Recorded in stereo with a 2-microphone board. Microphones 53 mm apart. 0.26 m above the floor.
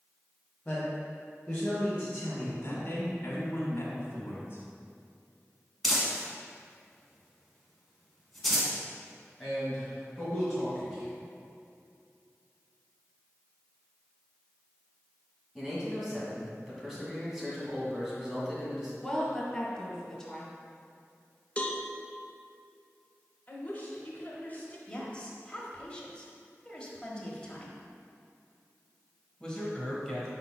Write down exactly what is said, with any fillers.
But there's no need to tell me. That day, everyone met with the words, And, but we'll talk again. In eighteen oh seven, the persevering search of Olbers resulted in the dis- Well, let that go for the time. I wish you could understand. Yes, have patience. There is plenty of time. Was your herb gathered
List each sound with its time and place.
0.7 s a man speaking: 20° left (ahead or behind), 1.8 m
2.6 s a man speaking: 45° left (ahead or behind), 1.9 m
5.8 s crumpling: centre (ahead or behind), 1.3 m
9.4 s a man speaking: 5° right (ahead or behind), 1.9 m
15.6 s a man speaking: 5° right (ahead or behind), 1.9 m
19.0 s a woman speaking: 10° left (ahead or behind), 1.1 m
21.6 s a cowbell: 25° left (ahead or behind), 0.6 m
23.5 s a woman speaking: 35° left (ahead or behind), 1.1 m
24.9 s a woman speaking: 15° left (ahead or behind), 1.0 m
29.4 s a man speaking: 15° left (ahead or behind), 1.4 m